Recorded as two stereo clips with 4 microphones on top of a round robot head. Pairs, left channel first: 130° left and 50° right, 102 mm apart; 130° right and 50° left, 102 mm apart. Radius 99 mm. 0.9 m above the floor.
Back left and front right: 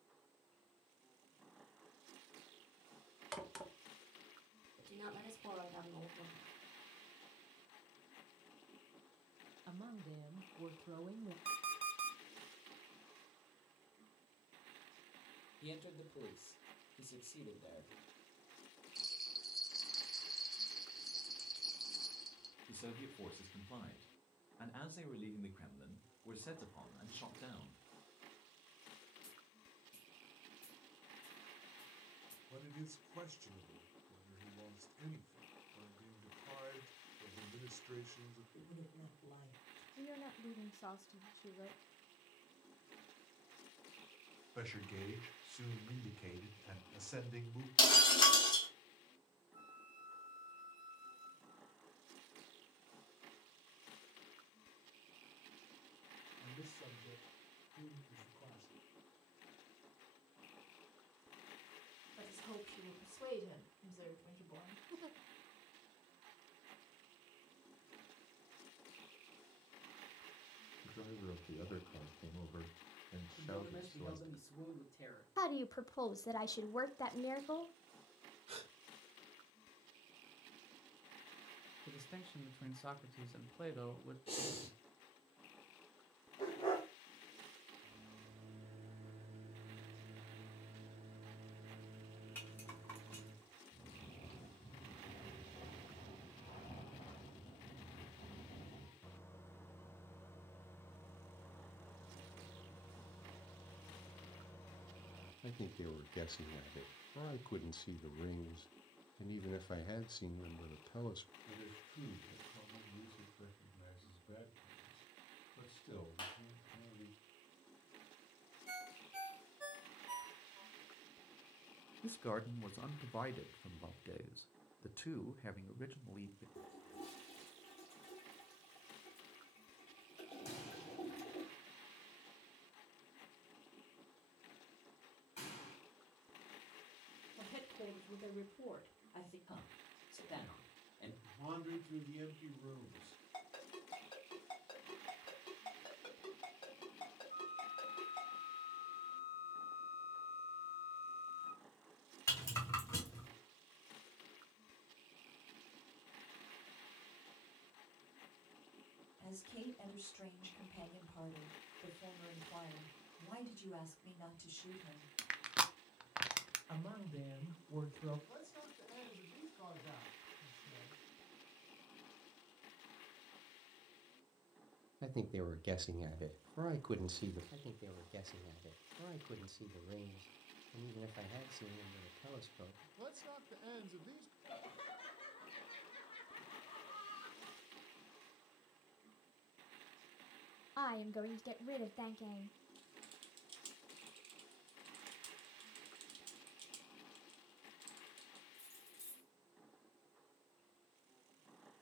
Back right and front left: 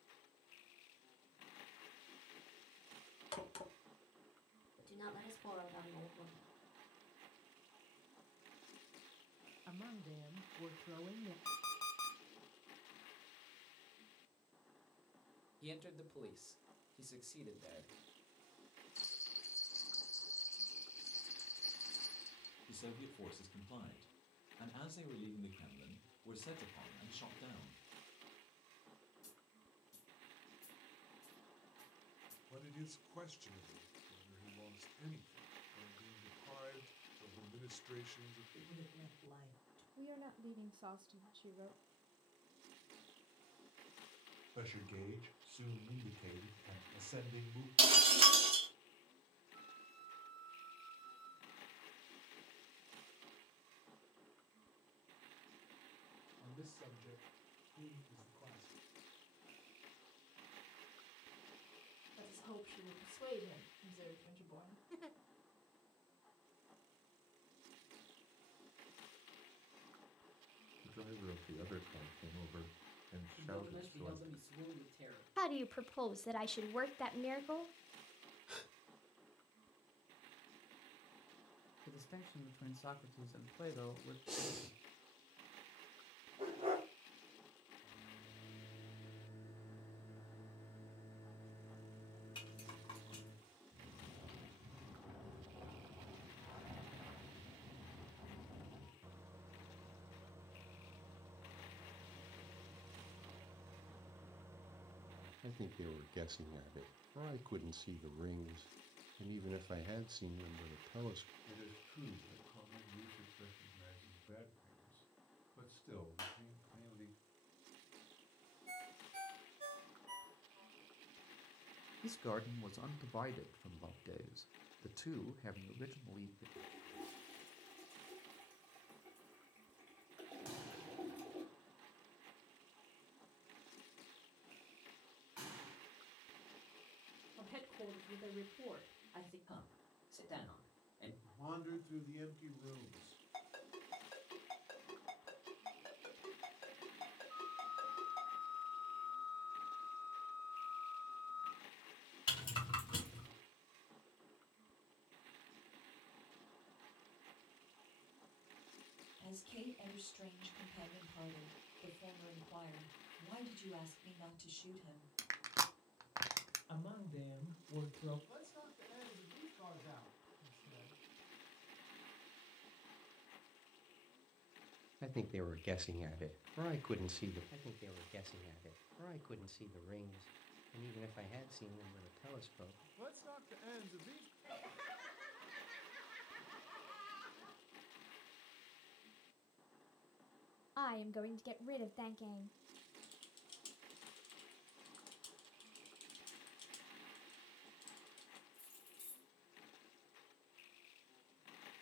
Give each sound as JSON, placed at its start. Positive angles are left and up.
{"t": 3.3, "sound": "a crack", "azimuth_deg": -140, "distance_m": 1.1}
{"t": 4.8, "sound": "a woman speaking", "azimuth_deg": -90, "distance_m": 1.7}
{"t": 9.7, "sound": "a woman speaking", "azimuth_deg": -20, "distance_m": 0.5}
{"t": 11.4, "sound": "an alarm clock", "azimuth_deg": -75, "distance_m": 1.0}
{"t": 15.6, "sound": "a man speaking", "azimuth_deg": 145, "distance_m": 1.1}
{"t": 18.9, "sound": "a bell", "azimuth_deg": -135, "distance_m": 0.7}
{"t": 22.7, "sound": "a man speaking", "azimuth_deg": -155, "distance_m": 1.2}
{"t": 29.2, "sound": "a dropped coin", "azimuth_deg": 170, "distance_m": 1.3}
{"t": 32.5, "sound": "a man speaking", "azimuth_deg": -40, "distance_m": 1.0}
{"t": 38.5, "sound": "a man speaking", "azimuth_deg": 150, "distance_m": 2.0}
{"t": 40.0, "sound": "a woman speaking", "azimuth_deg": 75, "distance_m": 0.6}
{"t": 44.5, "sound": "a man speaking", "azimuth_deg": 35, "distance_m": 1.6}
{"t": 47.8, "sound": "breaking glass", "azimuth_deg": 85, "distance_m": 1.1}
{"t": 49.5, "sound": "a flute", "azimuth_deg": -5, "distance_m": 1.2}
{"t": 56.4, "sound": "a man speaking", "azimuth_deg": 130, "distance_m": 1.6}
{"t": 62.2, "sound": "a woman speaking", "azimuth_deg": -170, "distance_m": 2.5}
{"t": 64.9, "sound": "a giggle", "azimuth_deg": -45, "distance_m": 0.6}
{"t": 70.8, "sound": "a man speaking", "azimuth_deg": 110, "distance_m": 1.1}
{"t": 73.4, "sound": "a man speaking", "azimuth_deg": 70, "distance_m": 1.4}
{"t": 75.4, "sound": "a woman speaking", "azimuth_deg": 150, "distance_m": 0.5}
{"t": 78.5, "sound": "a gasp", "azimuth_deg": -30, "distance_m": 1.3}
{"t": 81.9, "sound": "a man speaking", "azimuth_deg": -150, "distance_m": 0.7}
{"t": 84.3, "sound": "breathing", "azimuth_deg": 135, "distance_m": 0.5}
{"t": 86.4, "sound": "a dog barking", "azimuth_deg": 85, "distance_m": 0.7}
{"t": 87.8, "sound": "a microwave", "azimuth_deg": -65, "distance_m": 1.2}
{"t": 92.3, "sound": "a rattle", "azimuth_deg": -160, "distance_m": 2.0}
{"t": 93.7, "sound": "snoring", "azimuth_deg": 135, "distance_m": 2.5}
{"t": 99.0, "sound": "a microwave", "azimuth_deg": 85, "distance_m": 0.5}
{"t": 105.4, "sound": "a man speaking", "azimuth_deg": 90, "distance_m": 0.5}
{"t": 111.5, "sound": "a man speaking", "azimuth_deg": 155, "distance_m": 1.6}
{"t": 116.2, "sound": "a clap", "azimuth_deg": 170, "distance_m": 1.3}
{"t": 118.7, "sound": "a ringtone", "azimuth_deg": 25, "distance_m": 1.8}
{"t": 122.0, "sound": "a man speaking", "azimuth_deg": -170, "distance_m": 0.6}
{"t": 126.5, "sound": "a toilet flushing", "azimuth_deg": 125, "distance_m": 2.5}
{"t": 130.4, "sound": "a pop", "azimuth_deg": 130, "distance_m": 2.5}
{"t": 137.4, "sound": "a woman speaking", "azimuth_deg": 130, "distance_m": 2.0}
{"t": 139.5, "sound": "a man speaking", "azimuth_deg": 175, "distance_m": 2.0}
{"t": 141.2, "sound": "a man speaking", "azimuth_deg": -70, "distance_m": 1.9}
{"t": 143.3, "sound": "a ringtone", "azimuth_deg": 175, "distance_m": 2.5}
{"t": 147.3, "sound": "a flute", "azimuth_deg": 120, "distance_m": 0.9}
{"t": 152.3, "sound": "a rattle", "azimuth_deg": -170, "distance_m": 2.5}
{"t": 159.2, "sound": "a woman speaking", "azimuth_deg": -165, "distance_m": 2.5}
{"t": 165.2, "sound": "crushing", "azimuth_deg": 20, "distance_m": 0.7}
{"t": 166.7, "sound": "a woman speaking", "azimuth_deg": -115, "distance_m": 1.6}
{"t": 168.3, "sound": "a man speaking", "azimuth_deg": -175, "distance_m": 2.5}
{"t": 175.0, "sound": "a man speaking", "azimuth_deg": -30, "distance_m": 0.7}
{"t": 177.5, "sound": "a man speaking", "azimuth_deg": -55, "distance_m": 0.7}
{"t": 183.0, "sound": "a man speaking", "azimuth_deg": -20, "distance_m": 0.7}
{"t": 184.4, "sound": "laughter", "azimuth_deg": 140, "distance_m": 0.7}
{"t": 190.8, "sound": "a woman speaking", "azimuth_deg": 180, "distance_m": 0.6}
{"t": 192.8, "sound": "typing on a keyboard", "azimuth_deg": -85, "distance_m": 0.9}
{"t": 198.5, "sound": "keys jangling", "azimuth_deg": -170, "distance_m": 2.0}